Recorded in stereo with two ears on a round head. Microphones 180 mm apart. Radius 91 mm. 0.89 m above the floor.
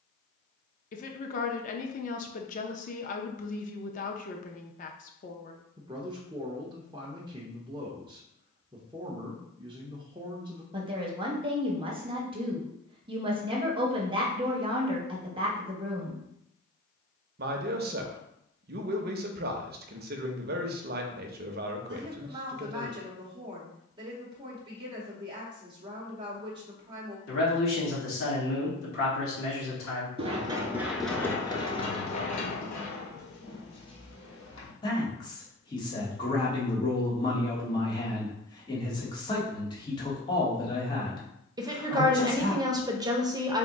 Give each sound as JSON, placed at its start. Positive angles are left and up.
{"t": 0.9, "sound": "a woman speaking", "side_deg": 40, "distance_m": 0.6}
{"t": 5.8, "sound": "a man speaking", "side_deg": -20, "distance_m": 0.7}
{"t": 10.7, "sound": "a woman speaking", "side_deg": -25, "distance_m": 1.0}
{"t": 17.4, "sound": "a man speaking", "side_deg": -45, "distance_m": 0.6}
{"t": 21.9, "sound": "a woman speaking", "side_deg": -20, "distance_m": 1.0}
{"t": 27.3, "sound": "a man speaking", "side_deg": 70, "distance_m": 2.0}
{"t": 30.2, "sound": "running footsteps", "side_deg": -30, "distance_m": 0.9}
{"t": 34.8, "sound": "a man speaking", "side_deg": 20, "distance_m": 1.5}
{"t": 41.6, "sound": "a woman speaking", "side_deg": -20, "distance_m": 0.6}